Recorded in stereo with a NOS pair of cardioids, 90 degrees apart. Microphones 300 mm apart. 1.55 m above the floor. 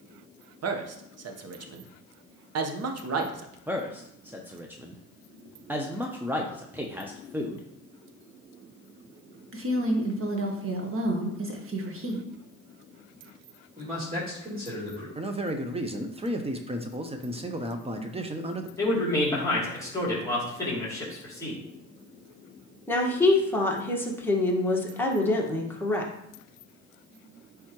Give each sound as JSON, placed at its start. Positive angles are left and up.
{"t": 0.6, "sound": "a man speaking", "azimuth_deg": -55, "distance_m": 1.1}
{"t": 3.7, "sound": "a man speaking", "azimuth_deg": -5, "distance_m": 0.7}
{"t": 9.5, "sound": "a woman speaking", "azimuth_deg": -45, "distance_m": 1.6}
{"t": 13.8, "sound": "a man speaking", "azimuth_deg": -20, "distance_m": 3.0}
{"t": 15.2, "sound": "a man speaking", "azimuth_deg": -20, "distance_m": 0.7}
{"t": 18.8, "sound": "a man speaking", "azimuth_deg": 10, "distance_m": 3.0}
{"t": 22.9, "sound": "a woman speaking", "azimuth_deg": 5, "distance_m": 1.6}